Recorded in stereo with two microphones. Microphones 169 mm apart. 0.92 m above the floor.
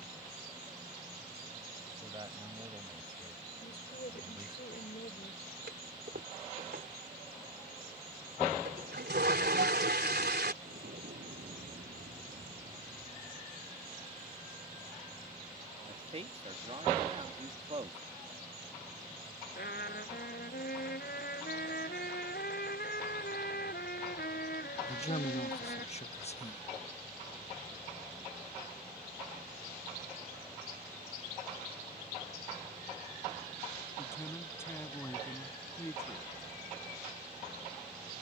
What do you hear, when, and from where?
2.0 s a man speaking: 25° right (ahead or behind)
3.6 s a woman speaking: 65° left (ahead or behind)
5.7 s a toilet flushing: 75° right (ahead or behind)
10.6 s an explosion: 70° right (ahead or behind)
15.9 s a man speaking: 35° right (ahead or behind)
19.6 s a trumpet: 75° left (ahead or behind)
24.9 s a man speaking: 40° left (ahead or behind)
34.0 s a man speaking: 15° left (ahead or behind)